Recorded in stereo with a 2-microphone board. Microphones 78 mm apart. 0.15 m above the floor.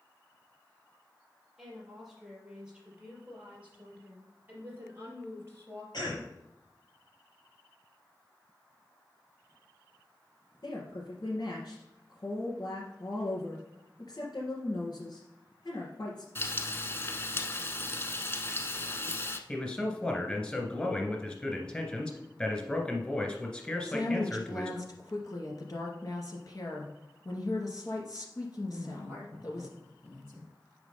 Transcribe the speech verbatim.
Anne of Austria raised her beautiful eyes toward him, and with an unmoved suave They are perfectly matched, coal black all over, except their little noses, and are quite... He was so fluttered and so glowing with his good intentions that his broken voice would scarcely Sandwich answer to his... glanced quickly at the dark mass of hair when he heard a slight squeaking sound that was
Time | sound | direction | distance
1.6 | a woman speaking | 5° right (ahead or behind) | 4.5 m
5.9 | a cough | 65° left (ahead or behind) | 5 m
10.6 | a woman speaking | 60° left (ahead or behind) | 3 m
16.4 | frying | 30° left (ahead or behind) | 0.8 m
19.5 | a man speaking | 15° left (ahead or behind) | 1.8 m
23.8 | a woman speaking | 50° left (ahead or behind) | 1.8 m
28.7 | a woman speaking | 5° left (ahead or behind) | 3 m